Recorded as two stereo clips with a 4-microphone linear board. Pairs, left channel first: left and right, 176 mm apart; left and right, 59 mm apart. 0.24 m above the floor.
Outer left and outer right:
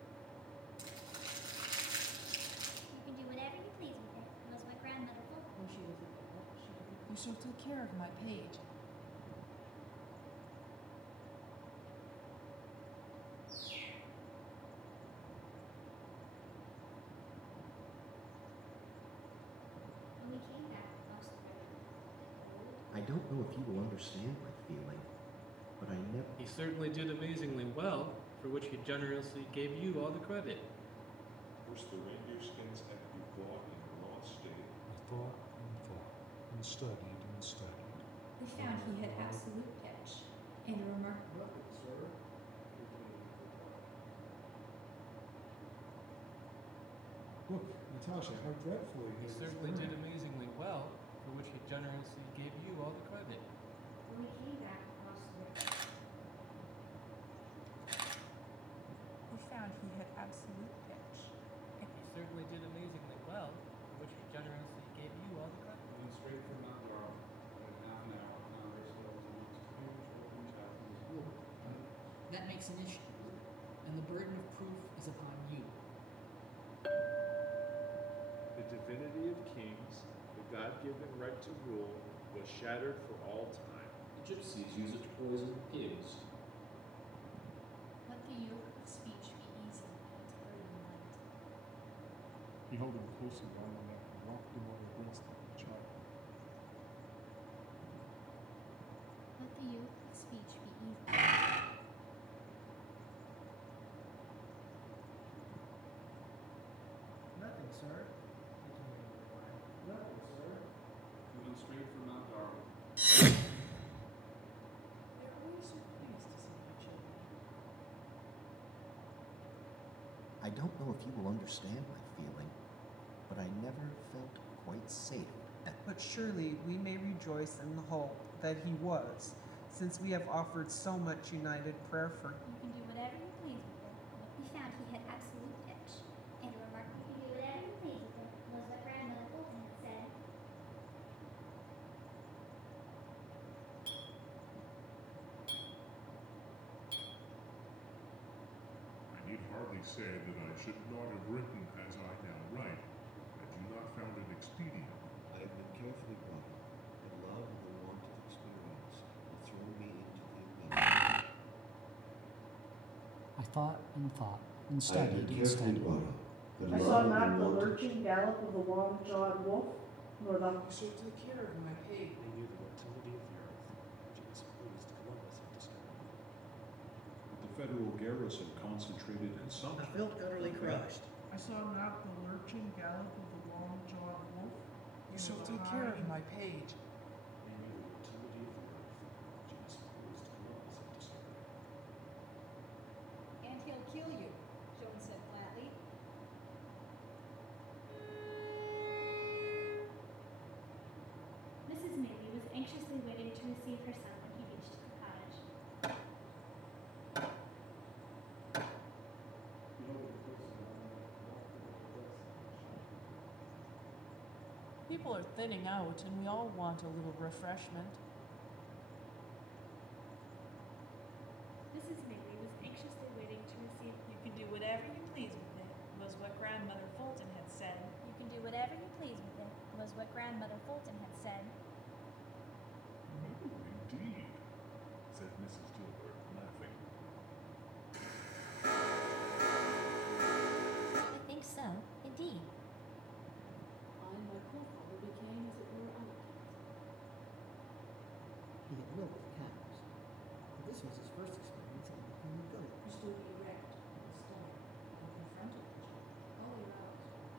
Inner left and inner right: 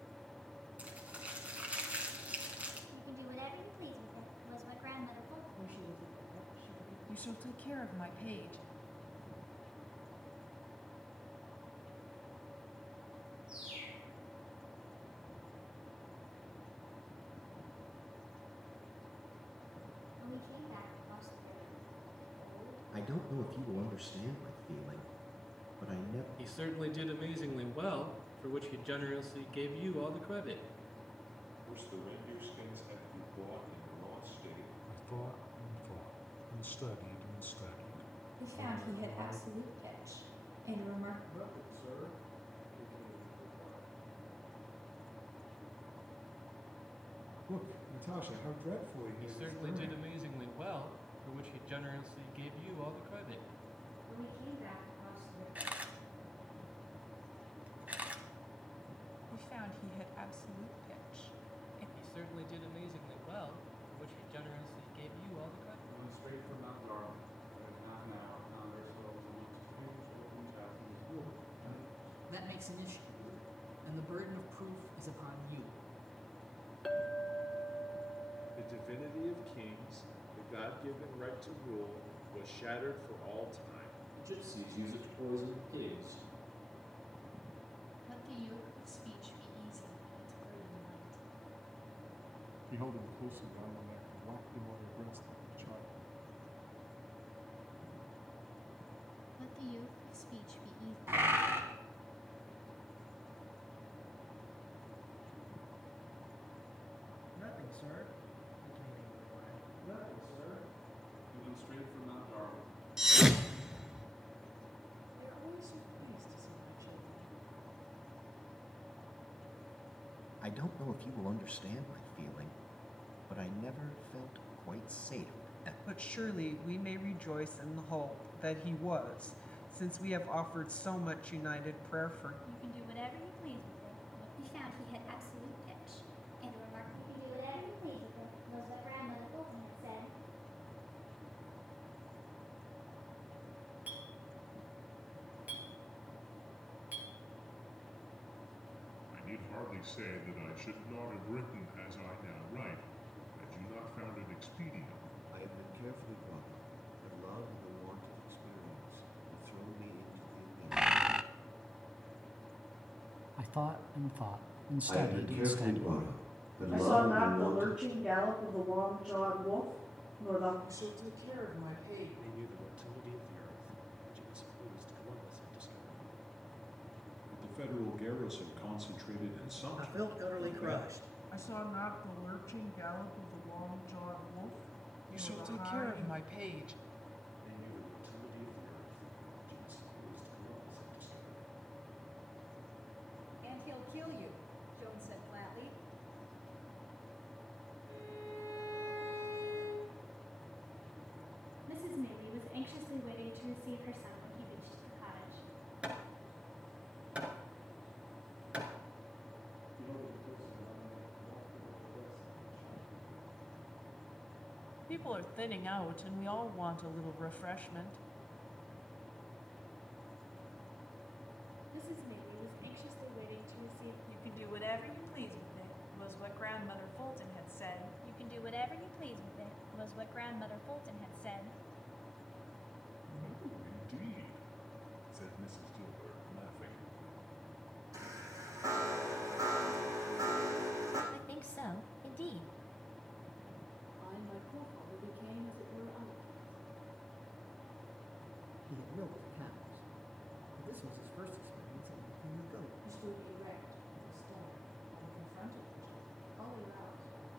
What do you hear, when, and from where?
0.8 s crumpling: 25° right (ahead or behind), 2.5 m
2.9 s a woman speaking: 65° right (ahead or behind), 2.5 m
5.6 s a woman speaking: 25° right (ahead or behind), 5.5 m
7.1 s a woman speaking: 30° left (ahead or behind), 1.5 m
13.5 s a bird: 15° right (ahead or behind), 7.5 m
20.2 s a woman speaking: 75° right (ahead or behind), 7 m
22.9 s a man speaking: 5° right (ahead or behind), 2.5 m
26.4 s a man speaking: 5° left (ahead or behind), 3 m
31.7 s a man speaking: 40° right (ahead or behind), 5.5 m
34.9 s a man speaking: 35° left (ahead or behind), 1.8 m
38.4 s a woman speaking: 65° right (ahead or behind), 5.5 m
41.3 s a man speaking: 55° right (ahead or behind), 4.5 m
47.5 s a man speaking: 35° right (ahead or behind), 4.5 m
49.2 s a man speaking: 20° right (ahead or behind), 1.4 m
54.1 s a woman speaking: 35° right (ahead or behind), 4 m
55.5 s a camera shutter: 25° right (ahead or behind), 1.3 m
59.3 s a woman speaking: 15° left (ahead or behind), 1.4 m
62.0 s a man speaking: 10° left (ahead or behind), 1.4 m
65.9 s a man speaking: 75° right (ahead or behind), 7.5 m
70.8 s a man speaking: 25° right (ahead or behind), 7.5 m
72.3 s a man speaking: 55° right (ahead or behind), 2.5 m
76.8 s a clink: centre (ahead or behind), 1.5 m
78.6 s a man speaking: 5° left (ahead or behind), 3 m
84.2 s a man speaking: 75° right (ahead or behind), 7 m
88.1 s a woman speaking: centre (ahead or behind), 8 m
92.7 s a man speaking: 40° right (ahead or behind), 1.8 m
99.4 s a woman speaking: 10° left (ahead or behind), 1.6 m
101.1 s a bird: 45° right (ahead or behind), 2.5 m
107.3 s a man speaking: 20° left (ahead or behind), 3 m
109.8 s a man speaking: 15° right (ahead or behind), 6 m
111.3 s a man speaking: centre (ahead or behind), 6.5 m
113.0 s a thud: 10° right (ahead or behind), 1.0 m
115.2 s a woman speaking: 75° right (ahead or behind), 4.5 m
120.4 s a man speaking: 25° left (ahead or behind), 1.2 m
125.9 s a woman speaking: 20° left (ahead or behind), 1.1 m
132.5 s a woman speaking: 25° left (ahead or behind), 1.8 m
134.4 s a woman speaking: 5° right (ahead or behind), 5 m
136.9 s a woman speaking: 60° right (ahead or behind), 4 m
143.9 s a clink: 30° right (ahead or behind), 3 m
149.1 s a man speaking: 15° left (ahead or behind), 4 m
155.3 s a man speaking: 45° right (ahead or behind), 2.5 m
160.7 s a bird: 10° right (ahead or behind), 0.6 m
163.4 s a man speaking: 30° right (ahead or behind), 1.2 m
164.9 s a man speaking: 45° right (ahead or behind), 8.5 m
166.7 s a woman speaking: 10° right (ahead or behind), 6.5 m
170.6 s a woman speaking: 80° right, 9 m
172.2 s a man speaking: 20° right (ahead or behind), 3 m
177.3 s a man speaking: 5° right (ahead or behind), 3.5 m
179.8 s a man speaking: 70° right (ahead or behind), 2.5 m
181.3 s a woman speaking: 55° left (ahead or behind), 1.7 m
185.1 s a woman speaking: 20° right (ahead or behind), 1.4 m
187.4 s a man speaking: 35° right (ahead or behind), 4 m
193.4 s a woman speaking: 35° right (ahead or behind), 4.5 m
197.9 s a violin: 40° right (ahead or behind), 9.5 m
201.7 s a woman speaking: 40° right (ahead or behind), 2 m
205.8 s hammering: 20° right (ahead or behind), 2.5 m
209.8 s a man speaking: 5° right (ahead or behind), 8.5 m
214.9 s a woman speaking: 25° left (ahead or behind), 1.0 m
221.7 s a woman speaking: 65° right (ahead or behind), 4 m
224.1 s a woman speaking: 45° left (ahead or behind), 1.9 m
228.0 s a woman speaking: 20° left (ahead or behind), 1.0 m
233.1 s a man speaking: 5° right (ahead or behind), 3 m
237.9 s a chime: 80° right, 9.5 m
241.1 s a woman speaking: 25° left (ahead or behind), 1.0 m
244.0 s a woman speaking: 30° right (ahead or behind), 8 m
248.7 s a man speaking: 35° right (ahead or behind), 3 m
252.8 s a woman speaking: 80° right, 7 m